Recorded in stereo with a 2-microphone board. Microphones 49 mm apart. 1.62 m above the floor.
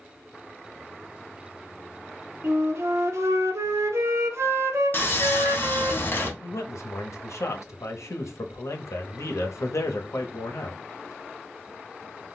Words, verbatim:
I went this morning to the shops to buy shoes for Polenka and Lida, for theirs are quite worn out.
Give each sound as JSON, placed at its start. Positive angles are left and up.
{"t": 2.4, "sound": "a flute", "side_deg": -70, "distance_m": 0.6}
{"t": 4.9, "sound": "sawing", "side_deg": 50, "distance_m": 0.7}
{"t": 6.4, "sound": "a man speaking", "side_deg": 80, "distance_m": 0.8}